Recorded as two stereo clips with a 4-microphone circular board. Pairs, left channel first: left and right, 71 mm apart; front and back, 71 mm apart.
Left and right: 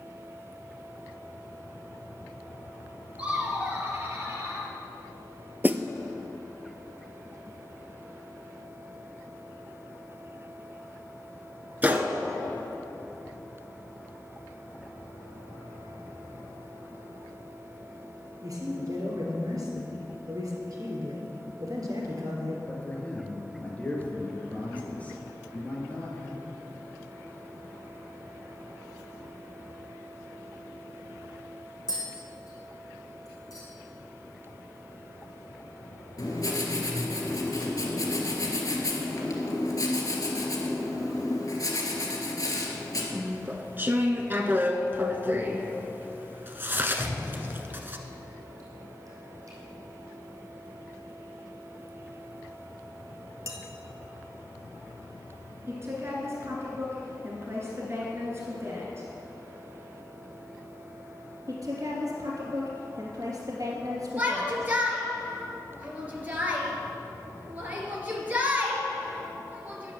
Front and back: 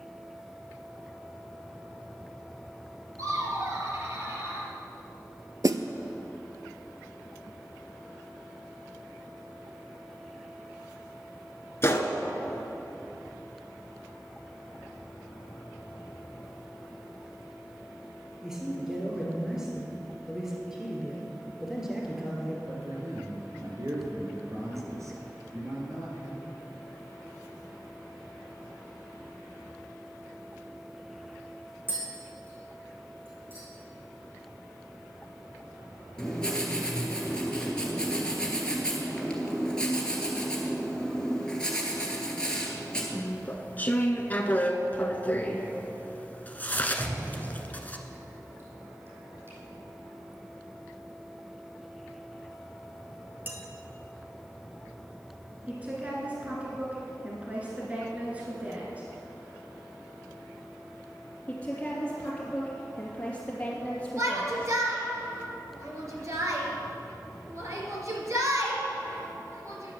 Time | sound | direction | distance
3.2 | laughter | 160° right | 2.5 m
5.6 | a snare drum | 150° right | 0.5 m
11.8 | a gunshot | 35° right | 1.1 m
18.4 | a man speaking | 95° right | 3 m
22.7 | a man speaking | 155° left | 2.5 m
31.9 | tapping | 120° left | 4 m
36.2 | writing | 80° left | 2.5 m
43.1 | chewing | 50° right | 0.9 m
47.0 | dripping | 125° right | 3.5 m
53.5 | dishes clattering | 125° right | 1.7 m
55.7 | a woman speaking | 120° right | 2 m
61.5 | a woman speaking | 65° right | 2.5 m
64.2 | a shout | 150° right | 2.5 m